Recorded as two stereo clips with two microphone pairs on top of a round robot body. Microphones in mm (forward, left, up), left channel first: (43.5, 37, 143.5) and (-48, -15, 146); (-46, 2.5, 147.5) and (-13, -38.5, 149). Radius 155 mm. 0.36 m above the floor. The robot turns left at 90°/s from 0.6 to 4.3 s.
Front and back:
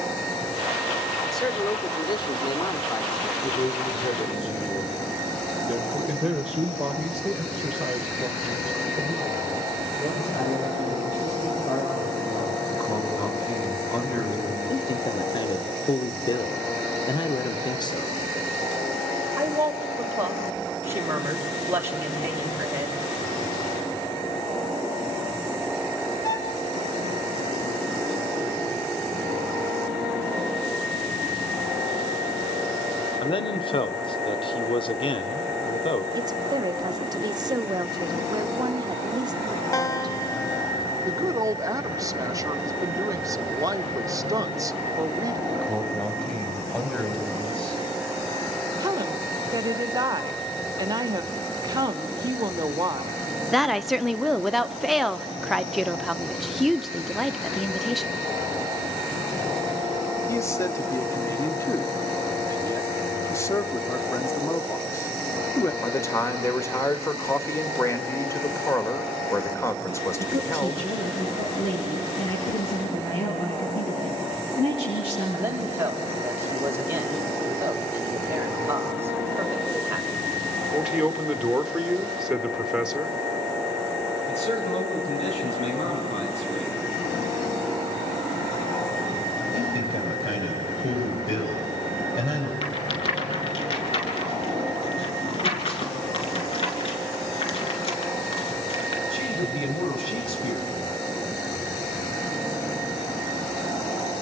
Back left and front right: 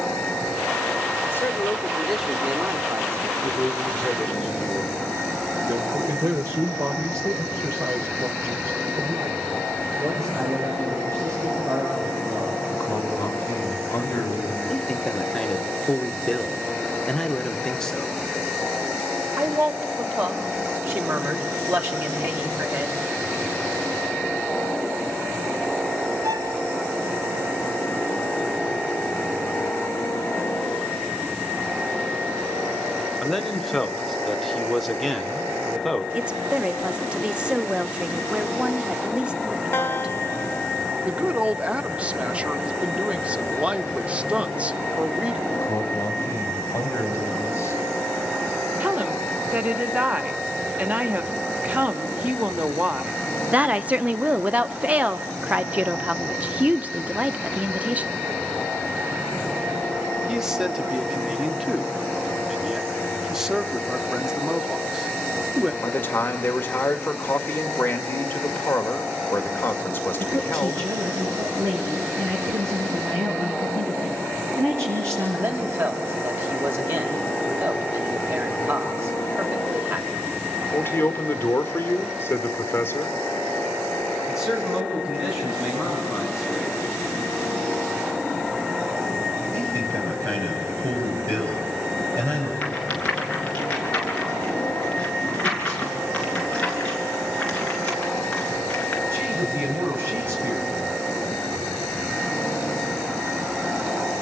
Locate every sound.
1.2 s a man speaking: 125° left, 1.2 m; by 3.5 s 80° right, 1.2 m
3.4 s a man speaking: 110° left, 3 m; by 5.0 s 35° left, 3 m
5.6 s a man speaking: 70° right, 1.7 m
10.0 s a man speaking: 20° right, 8 m
12.7 s a man speaking: 80° left, 4 m
14.7 s a man speaking: 60° left, 1.3 m
19.4 s a woman speaking: 85° right, 2.5 m
26.2 s a violin: 30° right, 1.0 m
33.2 s a man speaking: 45° left, 1.3 m
36.1 s a woman speaking: 115° right, 1.2 m
39.7 s a guitar: 90° left, 0.7 m
41.0 s a woman speaking: 110° right, 1.0 m
45.5 s a man speaking: 105° left, 3 m
48.8 s a woman speaking: 105° right, 1.5 m
53.5 s a woman speaking: 60° right, 0.8 m
60.3 s a man speaking: 25° left, 1.0 m
65.8 s a man speaking: 90° left, 1.9 m
70.2 s a woman speaking: 15° right, 7.5 m
75.3 s a man speaking: 85° right, 3 m
80.7 s a man speaking: 130° left, 1.6 m
84.3 s a man speaking: 30° left, 6 m
89.5 s a man speaking: 20° right, 8 m
92.6 s a rattle: 65° left, 2.5 m
99.1 s a man speaking: 5° right, 5 m